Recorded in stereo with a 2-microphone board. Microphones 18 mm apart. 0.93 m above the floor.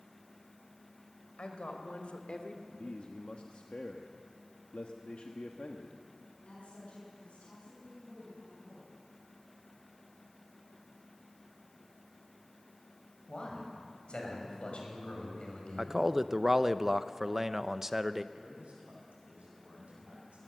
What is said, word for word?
I've got one for every... These we must spare, lest they should be offended. That subject is tacitly avoided by the Lord. Why? Said I, flushing and growing pale again. I called it the Raleigh block for Lena on Saturday.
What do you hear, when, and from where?
1.4 s a woman speaking: 80° left, 3.5 m; by 2.6 s 60° left (ahead or behind), 1.7 m
2.7 s a man speaking: 80° left, 1.1 m
6.4 s a woman speaking: 80° left, 7 m
13.3 s a man speaking: 55° left (ahead or behind), 5.5 m
15.8 s a man speaking: 20° right (ahead or behind), 0.6 m
18.3 s a man speaking: 85° right, 8.5 m